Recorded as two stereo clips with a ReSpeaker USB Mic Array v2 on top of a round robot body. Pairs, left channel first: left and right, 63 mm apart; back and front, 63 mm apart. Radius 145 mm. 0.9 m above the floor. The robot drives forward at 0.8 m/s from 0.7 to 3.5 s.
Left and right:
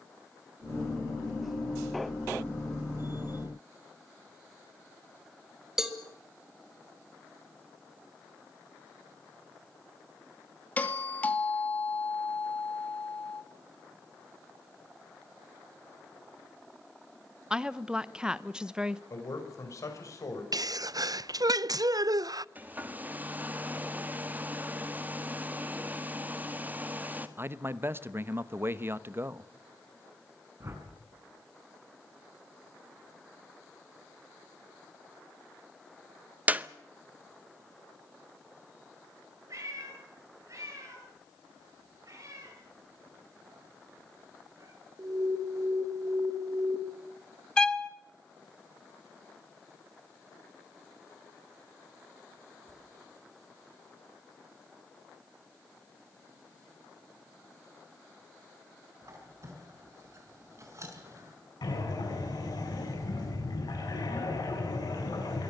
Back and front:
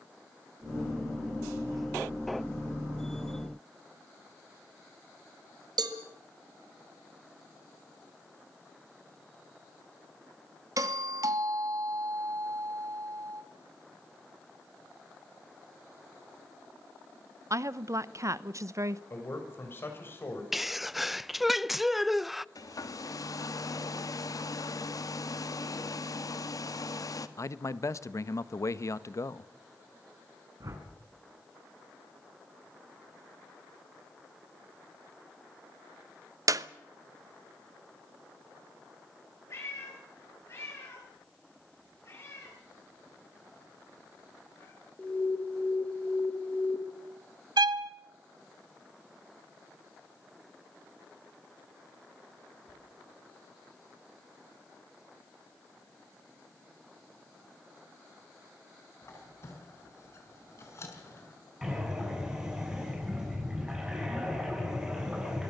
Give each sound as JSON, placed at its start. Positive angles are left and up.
{"t": 5.8, "sound": "a cowbell", "azimuth_deg": -10, "distance_m": 1.6}
{"t": 10.8, "sound": "a doorbell", "azimuth_deg": 25, "distance_m": 3.0}
{"t": 17.5, "sound": "a woman speaking", "azimuth_deg": -15, "distance_m": 1.2}
{"t": 19.1, "sound": "a man speaking", "azimuth_deg": 125, "distance_m": 6.5}
{"t": 20.5, "sound": "a sneeze", "azimuth_deg": -90, "distance_m": 0.6}
{"t": 22.6, "sound": "a hair dryer", "azimuth_deg": -155, "distance_m": 1.8}
{"t": 27.4, "sound": "a man speaking", "azimuth_deg": -145, "distance_m": 1.1}
{"t": 30.6, "sound": "a whoosh", "azimuth_deg": -40, "distance_m": 6.0}
{"t": 36.5, "sound": "a clap", "azimuth_deg": -25, "distance_m": 1.0}
{"t": 39.5, "sound": "a cat meowing", "azimuth_deg": -130, "distance_m": 9.0}
{"t": 45.0, "sound": "an alarm", "azimuth_deg": -115, "distance_m": 2.5}
{"t": 47.6, "sound": "a violin", "azimuth_deg": 10, "distance_m": 0.6}
{"t": 52.7, "sound": "whispering", "azimuth_deg": 180, "distance_m": 6.5}
{"t": 59.0, "sound": "a squeak", "azimuth_deg": -135, "distance_m": 5.0}
{"t": 61.6, "sound": "breathing", "azimuth_deg": 80, "distance_m": 8.5}